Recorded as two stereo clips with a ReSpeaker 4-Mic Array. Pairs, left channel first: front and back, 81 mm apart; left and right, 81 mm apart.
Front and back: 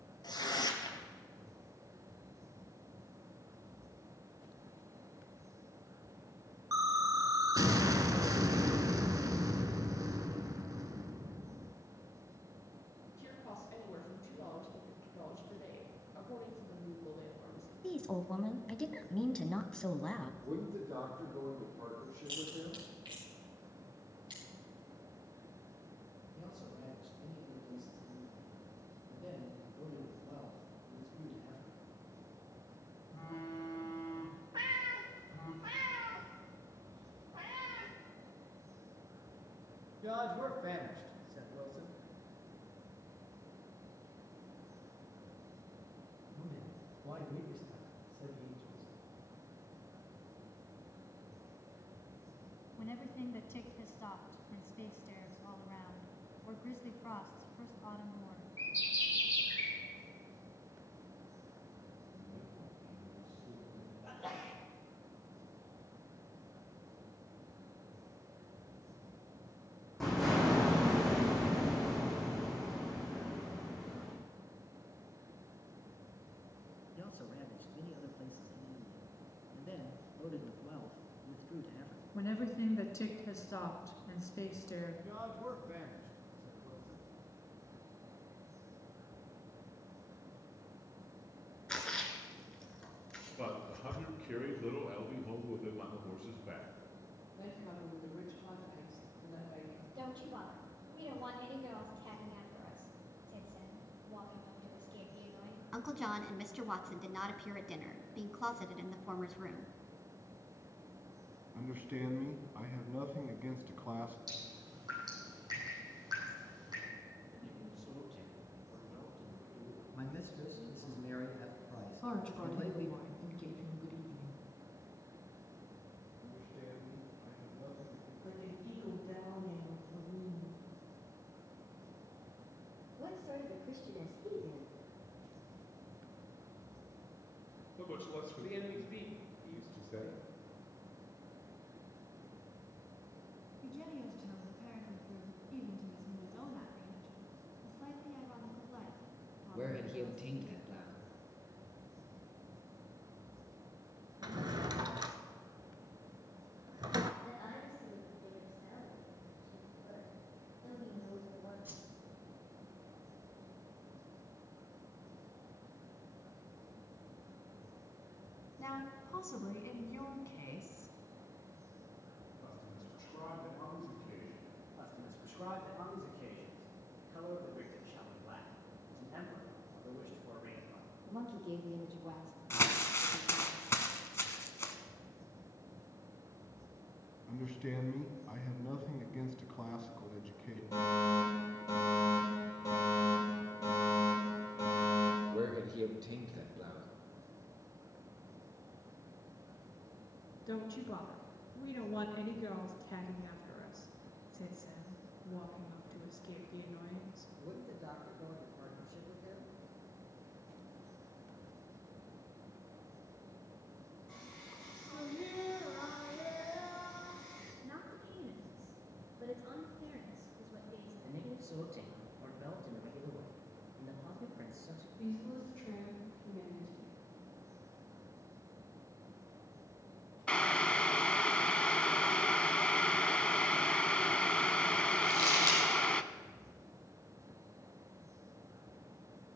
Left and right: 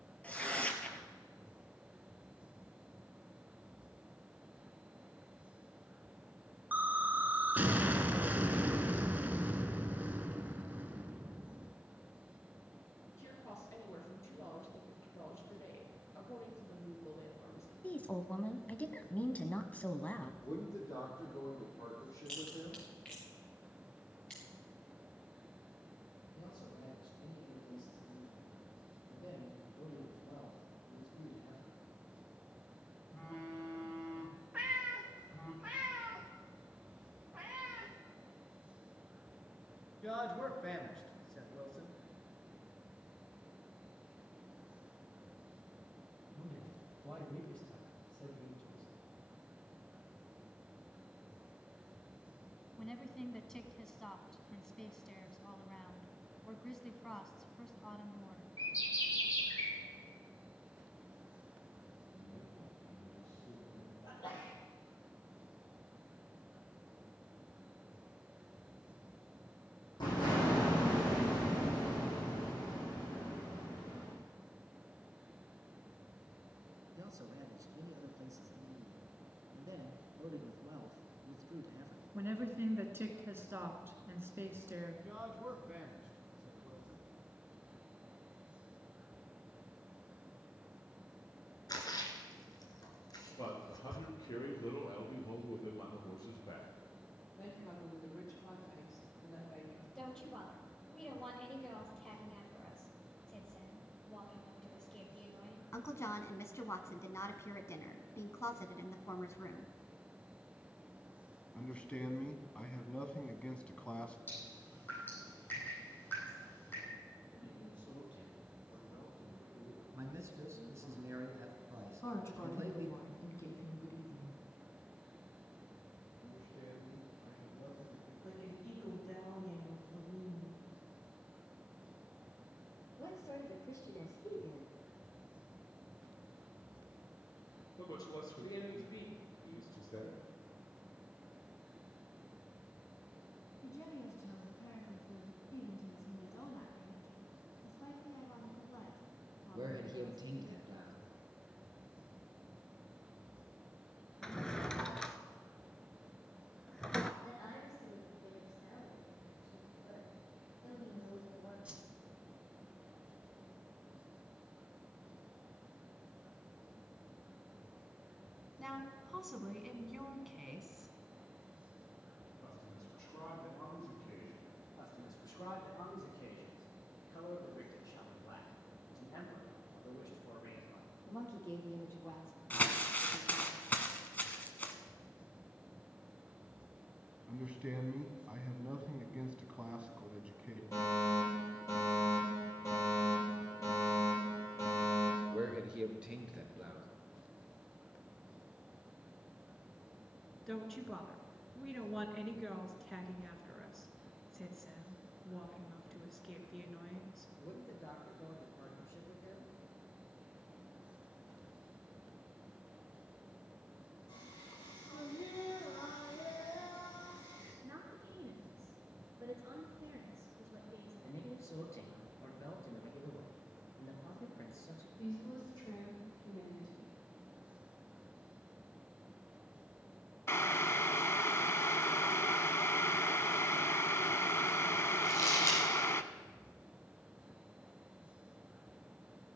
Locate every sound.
0.2 s tearing paper: 20° left, 1.6 m
6.7 s an explosion: 155° right, 0.9 m
13.2 s a woman speaking: 45° left, 4 m
17.8 s a woman speaking: 60° left, 1.0 m
20.4 s a man speaking: 135° left, 5.5 m
22.2 s a crack: 165° left, 5 m
26.4 s a man speaking: 95° left, 7 m
33.1 s a phone buzzing: 45° left, 4 m
34.5 s a cat meowing: 165° right, 2.5 m
40.0 s a man speaking: 170° left, 3 m
46.3 s a man speaking: 165° left, 6 m
52.8 s a woman speaking: 15° left, 1.1 m
58.6 s a bird: 45° left, 3.5 m
62.1 s a man speaking: 145° left, 7 m
64.0 s a sneeze: 90° left, 5.5 m
70.0 s an explosion: 85° left, 6.5 m
77.0 s a man speaking: 60° right, 1.8 m
82.1 s a woman speaking: 40° right, 1.8 m
85.0 s a man speaking: 155° right, 1.4 m
91.7 s a splash: 75° left, 2 m
93.4 s a man speaking: 105° left, 3.5 m
97.4 s a woman speaking: 45° left, 7.5 m
100.0 s a woman speaking: 170° left, 5.5 m
105.7 s a woman speaking: 95° left, 1.3 m
111.5 s a man speaking: 145° left, 1.2 m
114.3 s dripping: 150° left, 9 m
117.3 s a man speaking: 90° left, 5.5 m
119.9 s a man speaking: 50° right, 2.5 m
122.0 s a woman speaking: 65° left, 2 m
126.2 s a man speaking: 110° left, 9 m
128.2 s a woman speaking: 50° left, 7 m
133.0 s a woman speaking: 140° left, 3.5 m
137.8 s a woman speaking: 65° left, 4 m
143.6 s a woman speaking: 80° left, 1.7 m
149.5 s a man speaking: 105° right, 3.5 m
154.2 s a drawer: 170° left, 0.9 m
157.2 s a woman speaking: 65° left, 7 m
161.7 s a whoosh: 150° right, 1.5 m
168.6 s a woman speaking: 5° right, 1.9 m
172.4 s a man speaking: 40° left, 7.5 m
174.8 s a man speaking: 125° left, 5.5 m
181.1 s a woman speaking: 150° left, 4.5 m
182.5 s crumpling: 35° left, 1.3 m
187.3 s a man speaking: 60° right, 1.5 m
190.7 s a fire alarm: 40° left, 8 m
195.3 s a man speaking: 165° right, 3 m
200.5 s a woman speaking: 5° left, 2 m
207.4 s a man speaking: 145° left, 3.5 m
214.1 s singing: 75° left, 3 m
217.6 s a woman speaking: 135° right, 2.5 m
221.0 s a man speaking: 135° left, 3 m
225.0 s a woman speaking: 75° left, 8 m
230.3 s boiling: 65° left, 0.6 m
235.0 s crumpling: 140° left, 4 m